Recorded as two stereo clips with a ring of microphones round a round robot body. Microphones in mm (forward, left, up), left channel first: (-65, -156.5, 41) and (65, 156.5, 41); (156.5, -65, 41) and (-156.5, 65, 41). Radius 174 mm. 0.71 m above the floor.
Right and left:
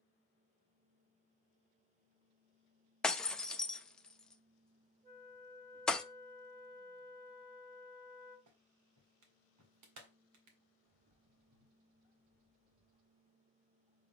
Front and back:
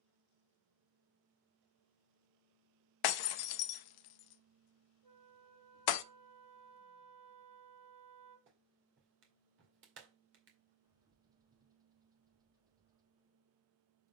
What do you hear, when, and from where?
3.0 s breaking glass: 25° right, 0.6 m
5.0 s a flute: 130° left, 4 m
8.5 s a clap: 100° left, 2.0 m
10.8 s a bird: 80° left, 1.5 m